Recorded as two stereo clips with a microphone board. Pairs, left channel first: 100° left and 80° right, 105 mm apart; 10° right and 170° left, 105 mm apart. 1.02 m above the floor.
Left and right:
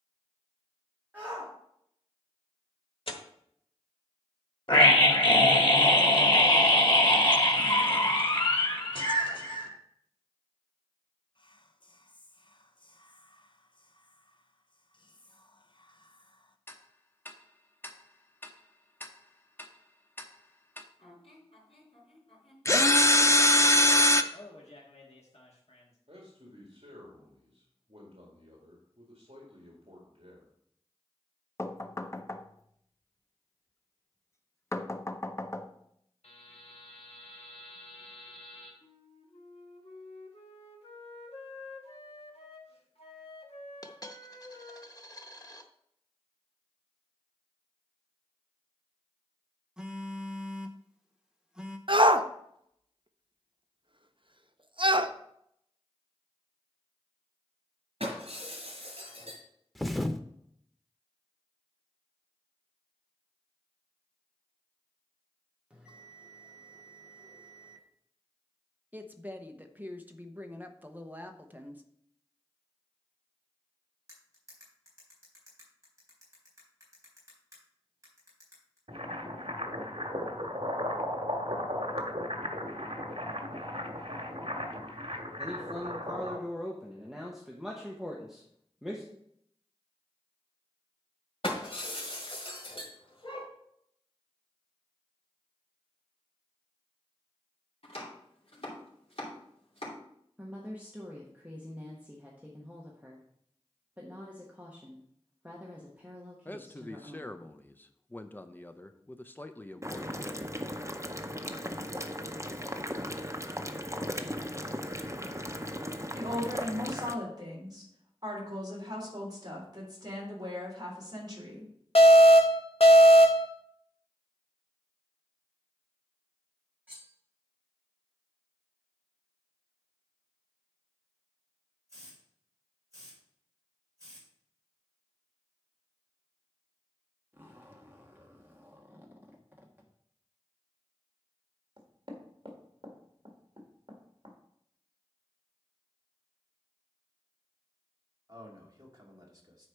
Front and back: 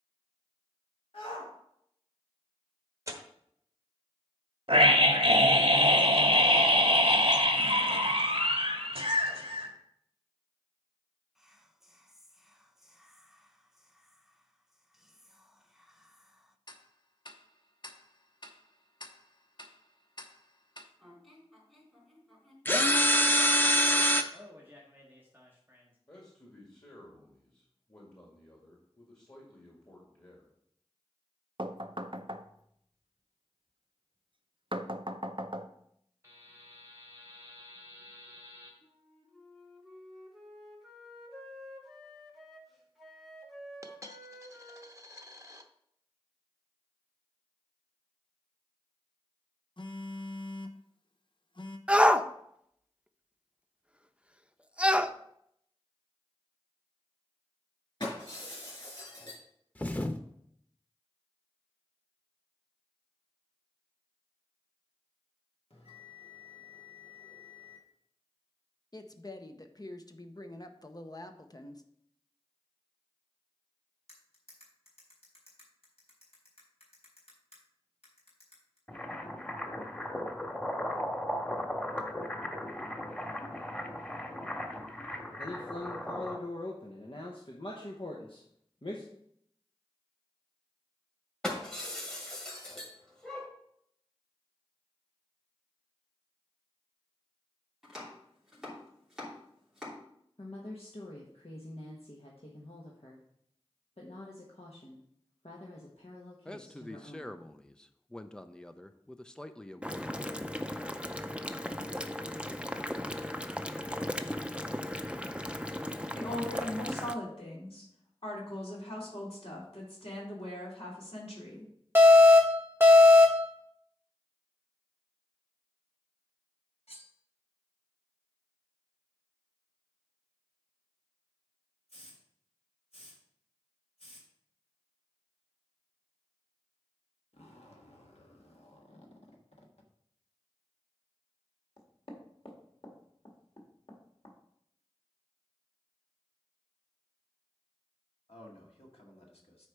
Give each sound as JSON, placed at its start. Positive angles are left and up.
{"t": 1.1, "sound": "a shout", "azimuth_deg": -5, "distance_m": 2.0}
{"t": 3.1, "sound": "tearing paper", "azimuth_deg": 120, "distance_m": 1.1}
{"t": 4.7, "sound": "a scream", "azimuth_deg": 140, "distance_m": 1.8}
{"t": 11.3, "sound": "whispering", "azimuth_deg": 85, "distance_m": 0.6}
{"t": 16.7, "sound": "ticking", "azimuth_deg": 30, "distance_m": 0.9}
{"t": 21.0, "sound": "a squeak", "azimuth_deg": 75, "distance_m": 4.0}
{"t": 22.6, "sound": "a drill", "azimuth_deg": 45, "distance_m": 0.6}
{"t": 24.3, "sound": "a man speaking", "azimuth_deg": 100, "distance_m": 1.6}
{"t": 26.1, "sound": "a man speaking", "azimuth_deg": -60, "distance_m": 1.9}
{"t": 31.6, "sound": "knocking", "azimuth_deg": 150, "distance_m": 0.5}
{"t": 36.2, "sound": "a buzzer", "azimuth_deg": 110, "distance_m": 3.0}
{"t": 38.8, "sound": "a flute", "azimuth_deg": 80, "distance_m": 1.5}
{"t": 43.8, "sound": "a dropped coin", "azimuth_deg": 130, "distance_m": 0.7}
{"t": 49.8, "sound": "a phone buzzing", "azimuth_deg": 0, "distance_m": 0.7}
{"t": 51.9, "sound": "a shout", "azimuth_deg": -110, "distance_m": 0.6}
{"t": 58.0, "sound": "breaking glass", "azimuth_deg": -50, "distance_m": 5.0}
{"t": 59.8, "sound": "a thud", "azimuth_deg": 10, "distance_m": 0.6}
{"t": 65.7, "sound": "a bell", "azimuth_deg": 0, "distance_m": 1.8}
{"t": 68.9, "sound": "a woman speaking", "azimuth_deg": -20, "distance_m": 0.8}
{"t": 74.1, "sound": "cutlery clinking", "azimuth_deg": -20, "distance_m": 4.0}
{"t": 78.9, "sound": "boiling", "azimuth_deg": -85, "distance_m": 1.2}
{"t": 85.4, "sound": "a man speaking", "azimuth_deg": 5, "distance_m": 1.1}
{"t": 91.4, "sound": "breaking glass", "azimuth_deg": 70, "distance_m": 1.8}
{"t": 97.8, "sound": "chopping", "azimuth_deg": 85, "distance_m": 3.0}
{"t": 100.4, "sound": "a woman speaking", "azimuth_deg": -5, "distance_m": 1.3}
{"t": 106.5, "sound": "a man speaking", "azimuth_deg": 60, "distance_m": 0.5}
{"t": 109.8, "sound": "boiling", "azimuth_deg": -115, "distance_m": 0.5}
{"t": 116.2, "sound": "a woman speaking", "azimuth_deg": -30, "distance_m": 3.5}
{"t": 122.0, "sound": "an alarm", "azimuth_deg": 100, "distance_m": 1.1}
{"t": 126.9, "sound": "cutlery clinking", "azimuth_deg": -5, "distance_m": 3.5}
{"t": 131.9, "sound": "a hiss", "azimuth_deg": -25, "distance_m": 4.0}
{"t": 137.3, "sound": "a zipper", "azimuth_deg": -10, "distance_m": 1.3}
{"t": 141.8, "sound": "knocking", "azimuth_deg": -40, "distance_m": 1.9}
{"t": 148.3, "sound": "a man speaking", "azimuth_deg": -25, "distance_m": 2.0}